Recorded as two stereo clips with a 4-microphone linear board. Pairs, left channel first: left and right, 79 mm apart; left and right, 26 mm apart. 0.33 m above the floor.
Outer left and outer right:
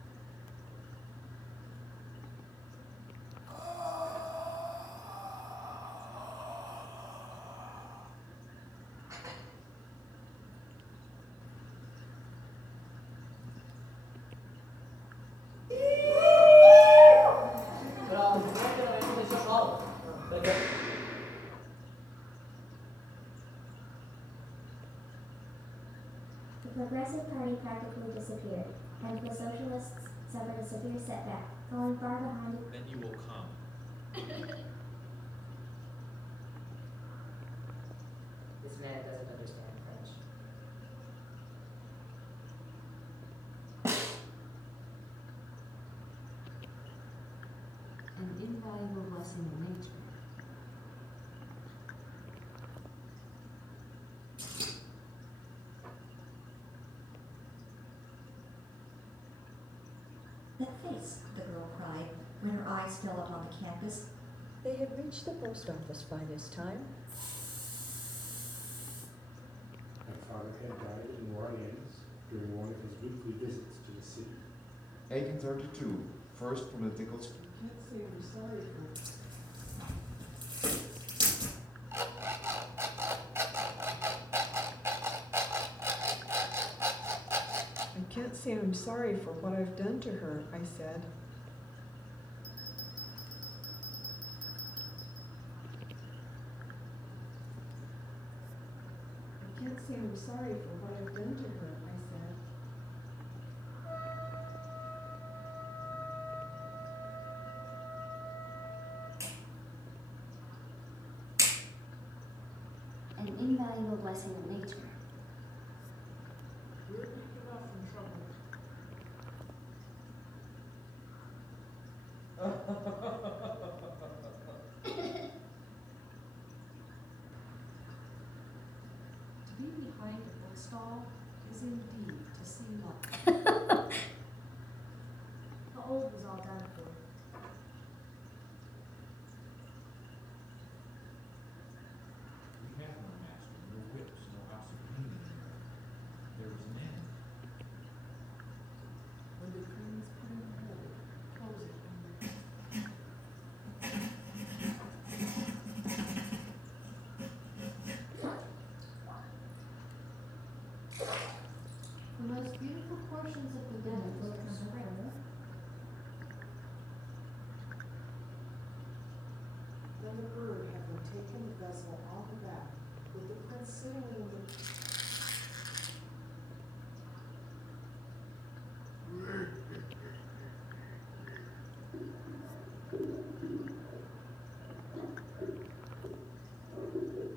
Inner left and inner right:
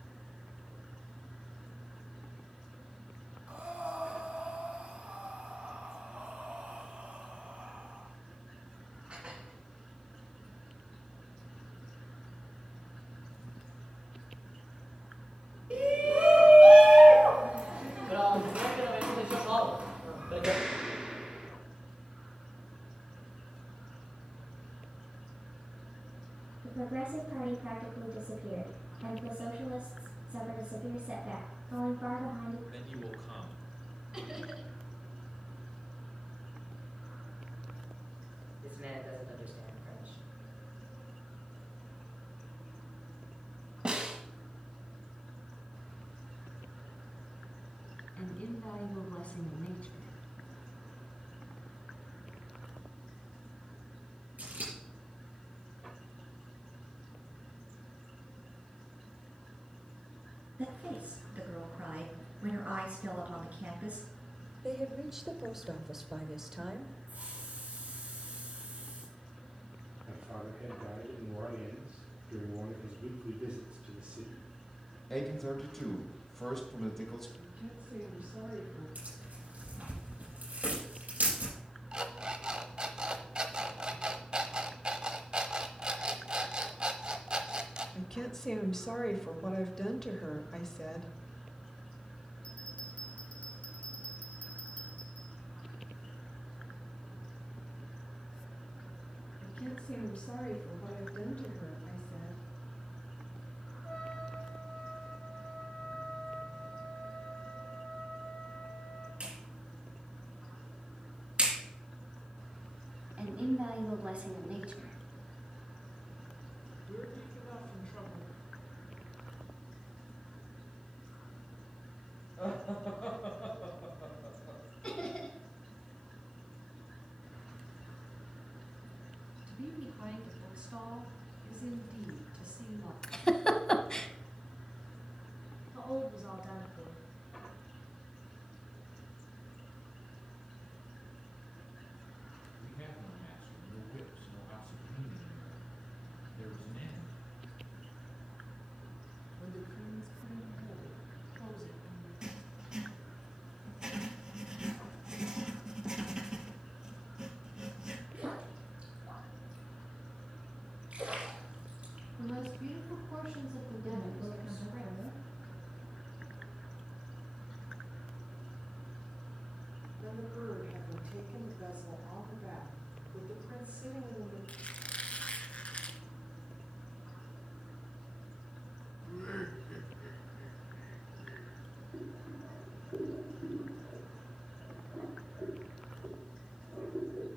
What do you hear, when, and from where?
3.5 s breathing: 60° right (ahead or behind), 1.8 m
9.1 s dishes clattering: 45° right (ahead or behind), 2.5 m
15.7 s a shout: 45° right (ahead or behind), 4 m
20.4 s an explosion: 25° right (ahead or behind), 3 m
26.6 s a woman speaking: 50° right (ahead or behind), 4.5 m
32.7 s a man speaking: centre (ahead or behind), 1.7 m
34.1 s laughter: 20° right (ahead or behind), 2.5 m
38.6 s a man speaking: 60° right (ahead or behind), 5 m
43.9 s a snare drum: 35° right (ahead or behind), 1.6 m
48.2 s a woman speaking: 60° left (ahead or behind), 2.5 m
54.4 s scissors: 80° right, 6 m
60.6 s a woman speaking: 75° right (ahead or behind), 6 m
64.6 s a woman speaking: 15° right (ahead or behind), 1.0 m
67.1 s a hiss: 75° right (ahead or behind), 5 m
70.1 s a man speaking: 55° right (ahead or behind), 4 m
75.1 s a man speaking: 15° left (ahead or behind), 1.9 m
77.4 s a woman speaking: 65° right (ahead or behind), 4 m
79.0 s tearing paper: 75° right (ahead or behind), 6 m
81.9 s an alarm clock: 35° right (ahead or behind), 1.0 m
88.0 s a woman speaking: 20° left (ahead or behind), 1.2 m
92.4 s a bell: 70° left (ahead or behind), 1.7 m
99.4 s a woman speaking: 55° left (ahead or behind), 3 m
103.8 s a trumpet: 25° left (ahead or behind), 2 m
109.2 s a clap: 45° right (ahead or behind), 3.5 m
113.2 s a woman speaking: 50° right (ahead or behind), 2.5 m
116.9 s a woman speaking: 45° left (ahead or behind), 3.5 m
122.4 s laughter: 40° left (ahead or behind), 2.5 m
124.8 s laughter: 40° left (ahead or behind), 2.5 m
129.5 s a woman speaking: 45° right (ahead or behind), 3 m
133.0 s a giggle: 25° left (ahead or behind), 0.8 m
135.7 s a woman speaking: 30° right (ahead or behind), 4 m
142.6 s a man speaking: 55° left (ahead or behind), 2.5 m
149.4 s a woman speaking: 25° left (ahead or behind), 2 m
152.2 s writing: 30° right (ahead or behind), 1.3 m
158.1 s a splash: 50° right (ahead or behind), 4 m
162.2 s a woman speaking: 40° right (ahead or behind), 2.5 m
163.8 s a woman speaking: 50° right (ahead or behind), 4 m
170.0 s a woman speaking: 65° right (ahead or behind), 4.5 m
174.5 s a squeak: 60° left (ahead or behind), 0.9 m
179.0 s laughter: 45° left (ahead or behind), 3 m
181.9 s boiling: 55° right (ahead or behind), 5.5 m